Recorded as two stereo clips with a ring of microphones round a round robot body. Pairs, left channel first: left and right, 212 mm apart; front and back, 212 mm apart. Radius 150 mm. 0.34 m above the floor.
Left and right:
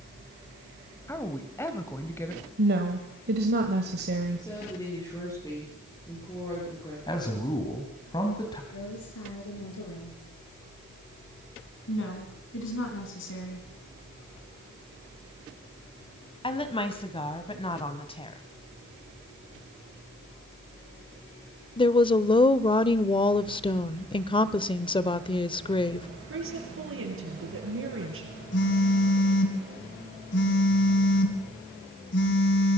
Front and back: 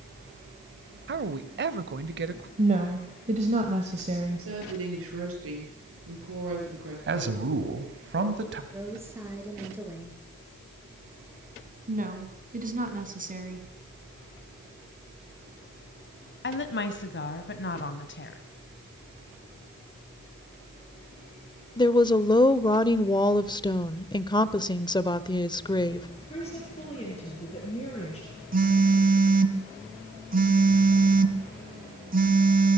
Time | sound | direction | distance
1.1 | a woman speaking | 170° left | 1.4 m
2.6 | a woman speaking | 125° right | 1.5 m
4.4 | a woman speaking | 170° left | 8 m
7.1 | a man speaking | 165° left | 2.5 m
8.7 | a woman speaking | 100° left | 6 m
11.9 | a woman speaking | 130° left | 4 m
16.4 | a woman speaking | 25° left | 2.0 m
21.8 | a woman speaking | 50° left | 1.0 m
26.3 | a woman speaking | 70° right | 7.5 m
28.5 | a phone buzzing | 135° left | 1.9 m